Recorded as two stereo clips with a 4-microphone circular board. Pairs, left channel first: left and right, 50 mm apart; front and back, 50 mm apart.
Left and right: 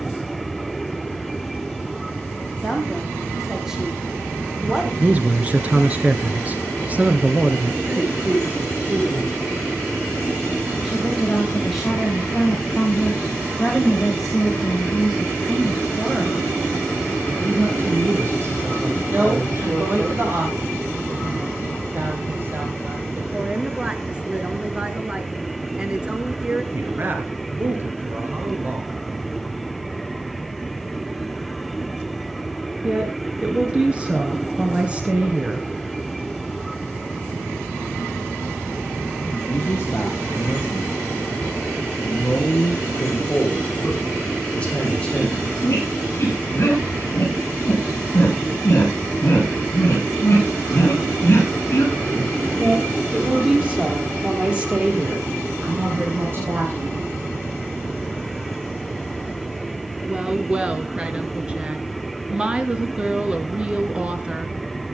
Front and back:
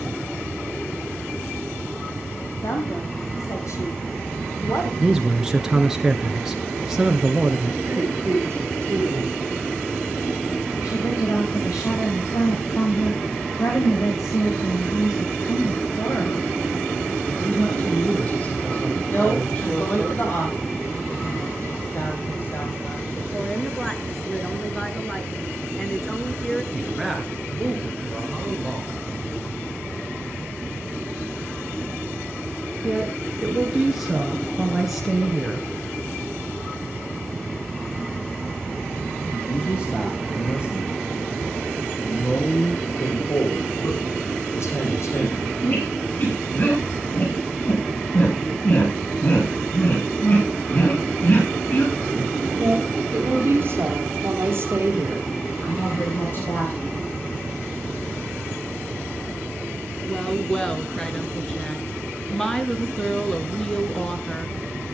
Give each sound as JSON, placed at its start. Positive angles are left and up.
{"t": 2.6, "sound": "a woman speaking", "azimuth_deg": -10, "distance_m": 3.5}
{"t": 5.0, "sound": "a man speaking", "azimuth_deg": -120, "distance_m": 1.2}
{"t": 7.8, "sound": "a woman speaking", "azimuth_deg": -145, "distance_m": 6.5}
{"t": 10.8, "sound": "a woman speaking", "azimuth_deg": 5, "distance_m": 10.0}
{"t": 17.4, "sound": "a man speaking", "azimuth_deg": -60, "distance_m": 5.0}
{"t": 19.1, "sound": "a woman speaking", "azimuth_deg": -45, "distance_m": 4.5}
{"t": 23.3, "sound": "a woman speaking", "azimuth_deg": -70, "distance_m": 1.2}
{"t": 26.7, "sound": "a man speaking", "azimuth_deg": -95, "distance_m": 2.0}
{"t": 32.8, "sound": "a woman speaking", "azimuth_deg": -115, "distance_m": 1.8}
{"t": 39.5, "sound": "a man speaking", "azimuth_deg": 35, "distance_m": 2.5}
{"t": 42.9, "sound": "a man speaking", "azimuth_deg": 25, "distance_m": 5.5}
{"t": 45.6, "sound": "a squeak", "azimuth_deg": 50, "distance_m": 8.5}
{"t": 52.6, "sound": "a woman speaking", "azimuth_deg": -150, "distance_m": 3.0}
{"t": 55.6, "sound": "a woman speaking", "azimuth_deg": -50, "distance_m": 5.0}
{"t": 60.0, "sound": "a woman speaking", "azimuth_deg": -65, "distance_m": 1.3}